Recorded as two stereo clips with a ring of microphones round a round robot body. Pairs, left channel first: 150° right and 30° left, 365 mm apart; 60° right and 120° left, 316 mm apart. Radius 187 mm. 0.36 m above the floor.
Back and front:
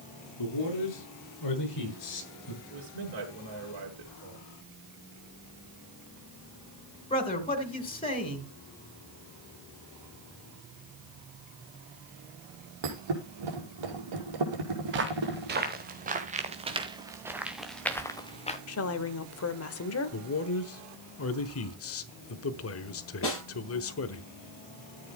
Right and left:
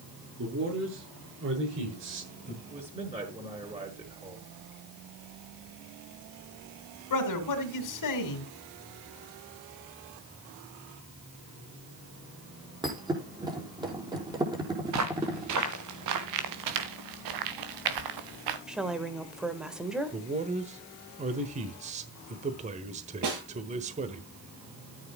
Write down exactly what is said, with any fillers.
The waters or the heaths? It was midnight when I arrived at home. Brother, what are you saying? Shall I ring up for a messenger? The waters or the heaths that the players take till their sweating.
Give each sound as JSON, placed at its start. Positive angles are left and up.
{"t": 0.4, "sound": "a man speaking", "azimuth_deg": 175, "distance_m": 6.5}
{"t": 2.7, "sound": "a man speaking", "azimuth_deg": 50, "distance_m": 6.0}
{"t": 7.1, "sound": "a man speaking", "azimuth_deg": -75, "distance_m": 2.5}
{"t": 12.8, "sound": "a thud", "azimuth_deg": 45, "distance_m": 5.0}
{"t": 14.9, "sound": "footsteps", "azimuth_deg": 90, "distance_m": 3.5}
{"t": 18.7, "sound": "a woman speaking", "azimuth_deg": -155, "distance_m": 1.4}
{"t": 20.1, "sound": "a man speaking", "azimuth_deg": 180, "distance_m": 1.3}
{"t": 23.2, "sound": "a snare drum", "azimuth_deg": 155, "distance_m": 9.5}